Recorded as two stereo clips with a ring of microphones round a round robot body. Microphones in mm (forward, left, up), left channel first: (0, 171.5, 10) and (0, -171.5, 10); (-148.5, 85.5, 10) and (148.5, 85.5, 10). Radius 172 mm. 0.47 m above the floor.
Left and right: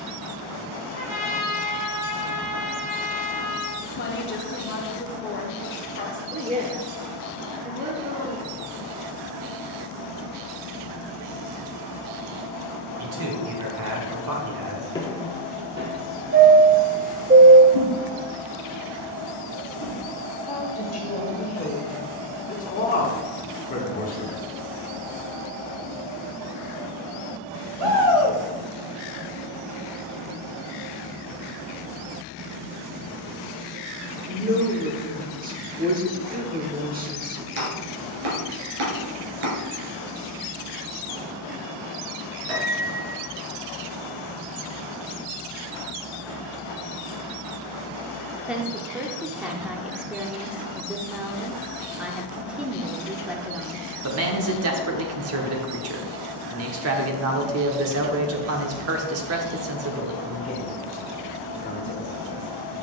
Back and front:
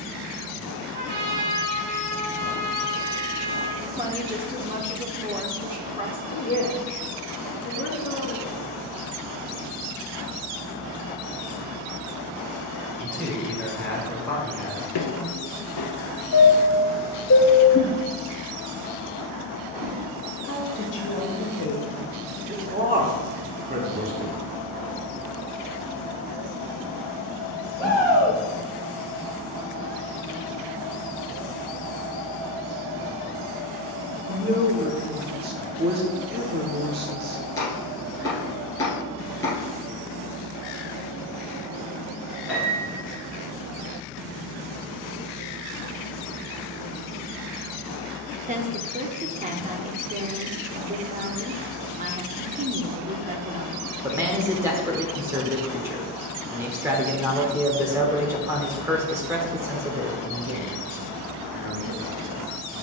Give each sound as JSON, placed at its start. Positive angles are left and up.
{"t": 0.9, "sound": "a trumpet", "azimuth_deg": -20, "distance_m": 2.0}
{"t": 3.8, "sound": "a woman speaking", "azimuth_deg": 65, "distance_m": 0.8}
{"t": 6.3, "sound": "a woman speaking", "azimuth_deg": -150, "distance_m": 1.0}
{"t": 13.0, "sound": "a man speaking", "azimuth_deg": -95, "distance_m": 1.9}
{"t": 14.9, "sound": "footsteps", "azimuth_deg": 165, "distance_m": 0.7}
{"t": 16.3, "sound": "a chime", "azimuth_deg": -150, "distance_m": 0.6}
{"t": 17.7, "sound": "a whoosh", "azimuth_deg": -55, "distance_m": 2.5}
{"t": 20.4, "sound": "a woman speaking", "azimuth_deg": 155, "distance_m": 1.8}
{"t": 22.5, "sound": "a man speaking", "azimuth_deg": 40, "distance_m": 1.3}
{"t": 27.8, "sound": "a shout", "azimuth_deg": -90, "distance_m": 2.5}
{"t": 34.3, "sound": "a woman speaking", "azimuth_deg": -40, "distance_m": 1.0}
{"t": 37.6, "sound": "chopping", "azimuth_deg": -100, "distance_m": 2.5}
{"t": 42.5, "sound": "a piano", "azimuth_deg": -90, "distance_m": 2.5}
{"t": 48.5, "sound": "a woman speaking", "azimuth_deg": -10, "distance_m": 0.7}
{"t": 54.0, "sound": "a man speaking", "azimuth_deg": -80, "distance_m": 0.9}
{"t": 60.2, "sound": "a man speaking", "azimuth_deg": 30, "distance_m": 1.6}